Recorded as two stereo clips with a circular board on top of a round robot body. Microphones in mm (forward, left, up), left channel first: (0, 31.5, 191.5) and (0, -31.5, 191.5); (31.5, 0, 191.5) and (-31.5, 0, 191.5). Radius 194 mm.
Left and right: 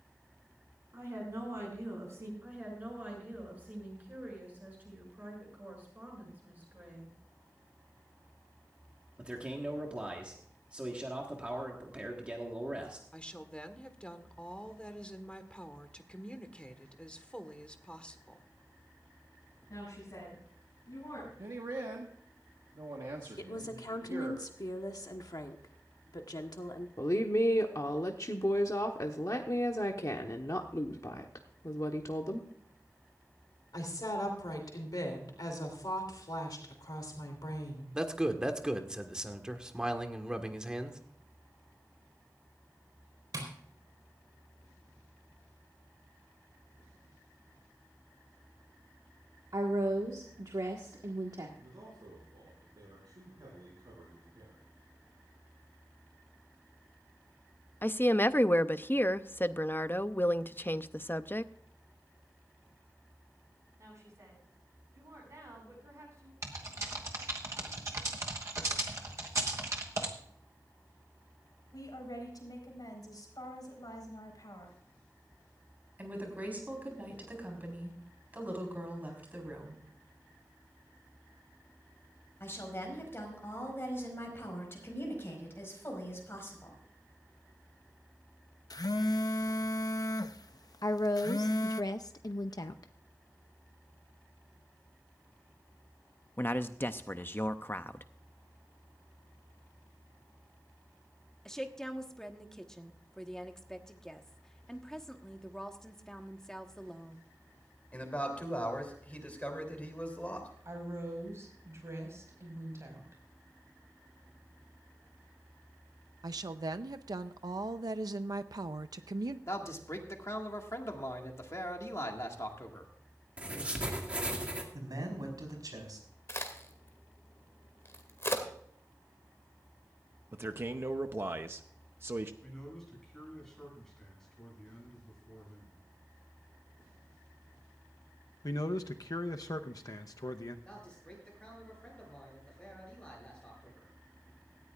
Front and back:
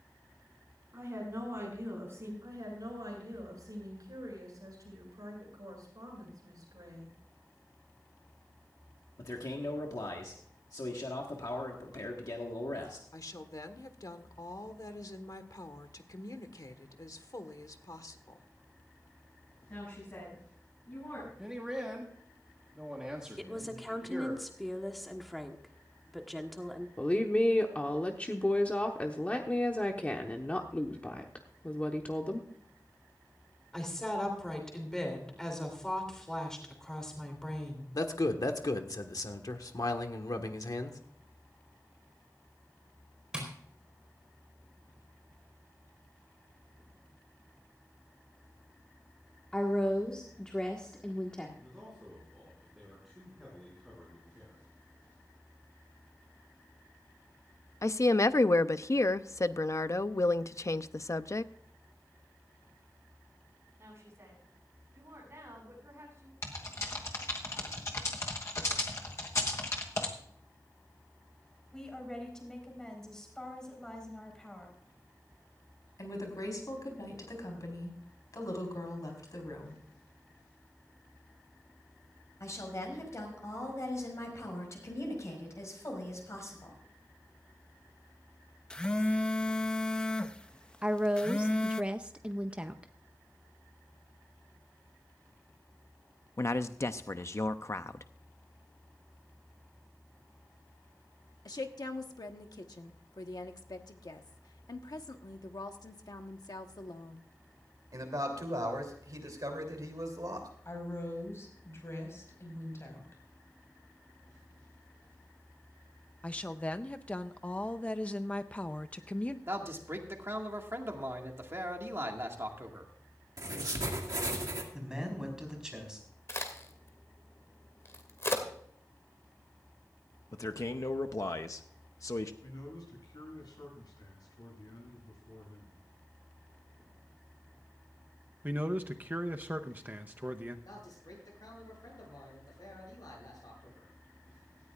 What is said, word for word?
I had no idea of seem I had no idea of seeming curious as to your private correspondence, Miss Gray. But there came no replies, so he shut off the power and prepared to get a little rest. I shall then have done all that is in my power to communicate it as fully as possible. Now she said, you weren't. And he ran. No one answered. It was a countenance fearless and frank, but gentle and... Believe me, I'll let you boys off as lightly as I can and not lose by it, was what he told them. I sat upright in bed as a thought flashed across my brain. That's good, that's good, said the senator, smiling and rubbing his hands. I rose, dressed, and went out. It was also a fault that they are too heavily covered with hair. I see him everywhere but here, said Bernardo, willing to change the subject. Now she said, you aren't now, but perhaps you... We are ready to make amends as far as it lies in our power. And with a graceful good night to the company, the little girl left the room. I shall then have done all that is in my power to communicate it as fully as possible. I rose, dressed, and went out. We're not as desperate as your crowd. A shakedown was spread in the kitchen for the unexpected guests, and presently the Ralstons found themselves alone. In about two hours, he discovered that he was lost. I rose, dressed, and went out. I shall then have done all that is in my power to communicate. Thou didst break the crown of a friend of mine at the fair at Ely last October. The man went to the chest. But there came no replies, so he... We noticed a curious circumstance toward the end before him. We noticed a curious circumstance toward the end. Thou didst break the crown of a friend of mine at the fair at Ely last October.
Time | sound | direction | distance
0.9 | a woman speaking | 130° right | 5 m
2.4 | a woman speaking | 155° right | 8 m
9.2 | a man speaking | 20° right | 1.5 m
13.1 | a woman speaking | 20° left | 1.6 m
19.7 | a woman speaking | 55° left | 7 m
21.4 | a man speaking | 100° right | 1.5 m
23.4 | a woman speaking | 90° left | 1.3 m
27.0 | a woman speaking | 65° left | 1.2 m
33.7 | a woman speaking | 80° left | 3 m
37.9 | a man speaking | 10° right | 1.5 m
43.3 | tapping | 105° right | 4 m
49.5 | a woman speaking | 75° right | 1.7 m
51.6 | a man speaking | 95° right | 6 m
57.8 | a woman speaking | 35° left | 0.7 m
63.8 | a woman speaking | 130° right | 8 m
66.4 | typing on a keyboard | 45° right | 1.0 m
71.7 | a woman speaking | 80° left | 4 m
76.0 | a woman speaking | 25° right | 4 m
82.4 | a woman speaking | 40° left | 5 m
88.7 | a phone buzzing | 75° left | 0.6 m
90.8 | a woman speaking | 110° left | 0.6 m
96.4 | a man speaking | 40° left | 0.6 m
101.5 | a woman speaking | 10° left | 1.3 m
107.9 | a man speaking | 160° left | 3 m
110.7 | a woman speaking | 45° right | 5 m
116.2 | a woman speaking | 70° right | 0.6 m
119.5 | a man speaking | 130° left | 2.0 m
123.4 | writing | 160° right | 2 m
124.7 | a man speaking | 100° right | 4.5 m
126.3 | a crack | 45° left | 2.5 m
130.3 | a man speaking | 35° right | 0.7 m
132.4 | a man speaking | 10° left | 7.5 m
138.4 | a man speaking | 120° left | 0.7 m
140.7 | a man speaking | 15° left | 8.5 m